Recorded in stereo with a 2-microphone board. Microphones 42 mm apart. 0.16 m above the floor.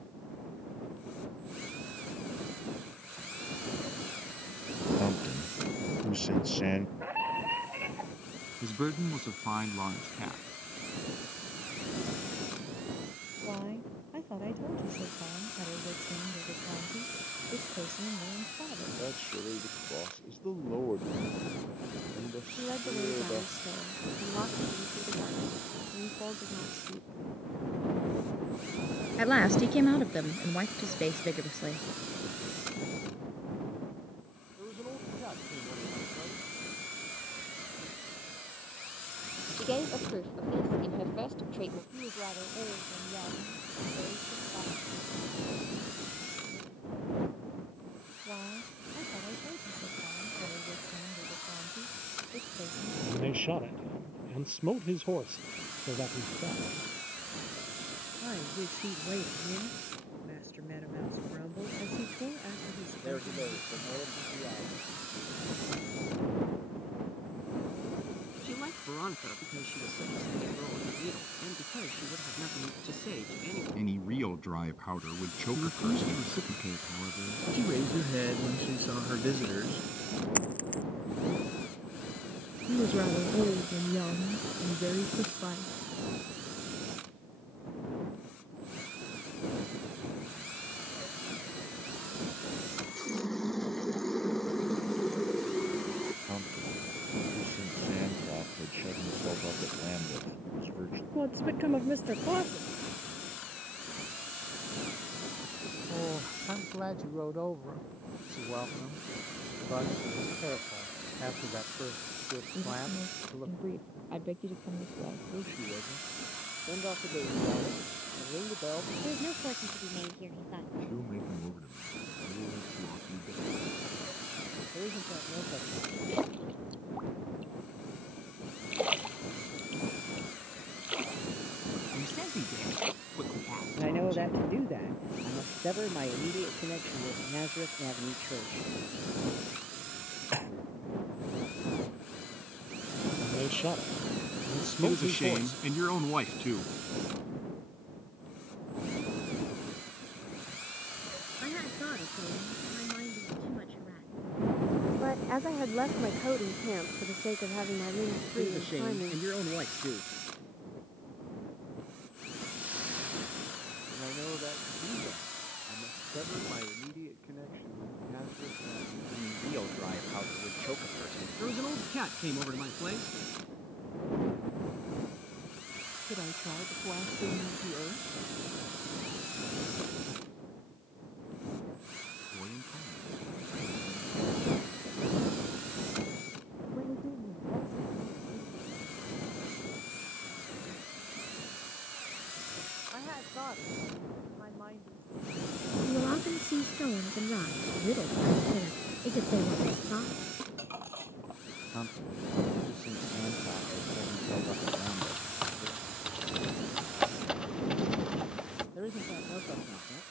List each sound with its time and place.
5.0 s a man speaking: 35° left (ahead or behind); by 6.9 s centre (ahead or behind)
7.0 s a scream: 60° right (ahead or behind)
8.6 s a man speaking: 25° right (ahead or behind)
13.4 s a woman speaking: 65° right (ahead or behind)
19.0 s a man speaking: 25° left (ahead or behind)
22.5 s a woman speaking: 10° right (ahead or behind)
29.2 s a woman speaking: 20° left (ahead or behind)
34.6 s a man speaking: 35° right (ahead or behind)
39.6 s a woman speaking: 15° left (ahead or behind)
41.9 s a woman speaking: 80° right
48.2 s a woman speaking: 65° right (ahead or behind)
53.0 s a man speaking: 30° right (ahead or behind)
58.2 s a woman speaking: 65° right (ahead or behind)
63.0 s a man speaking: centre (ahead or behind)
68.4 s a woman speaking: 30° left (ahead or behind)
73.8 s a man speaking: 10° left (ahead or behind)
75.5 s a man speaking: 30° right (ahead or behind)
77.5 s a man speaking: 45° right (ahead or behind)
80.3 s a dropped coin: 35° left (ahead or behind)
82.7 s a woman speaking: 35° right (ahead or behind)
92.7 s a running tap: 5° left (ahead or behind)
96.2 s a man speaking: 60° right (ahead or behind)
101.2 s a woman speaking: 55° right (ahead or behind)
105.9 s a man speaking: 25° right (ahead or behind)
112.5 s a woman speaking: 30° right (ahead or behind)
115.3 s a man speaking: 85° right
116.7 s a woman speaking: 30° right (ahead or behind)
119.0 s a woman speaking: 45° right (ahead or behind)
120.8 s a man speaking: 35° left (ahead or behind)
124.7 s a man speaking: 35° right (ahead or behind)
126.1 s a splash: 30° right (ahead or behind)
131.9 s a woman speaking: 10° left (ahead or behind)
133.8 s a man speaking: 55° right (ahead or behind)
140.3 s dishes clattering: 70° right (ahead or behind)
143.2 s a man speaking: 15° left (ahead or behind)
144.8 s a man speaking: 10° left (ahead or behind)
151.4 s a woman speaking: 25° left (ahead or behind)
155.0 s a woman speaking: 25° right (ahead or behind)
158.4 s a man speaking: centre (ahead or behind)
162.5 s a whoosh: 35° right (ahead or behind)
163.9 s a man speaking: 80° right
169.1 s a man speaking: 30° right (ahead or behind)
171.4 s a man speaking: 20° right (ahead or behind)
176.1 s a woman speaking: 10° right (ahead or behind)
182.3 s a man speaking: 5° left (ahead or behind)
186.7 s a woman speaking: centre (ahead or behind)
192.9 s a woman speaking: 45° right (ahead or behind)
195.8 s a woman speaking: 50° left (ahead or behind)
200.4 s crumpling: 70° right (ahead or behind)
201.7 s a man speaking: 20° left (ahead or behind)
204.7 s a bird: 20° right (ahead or behind)
208.8 s a man speaking: 30° right (ahead or behind)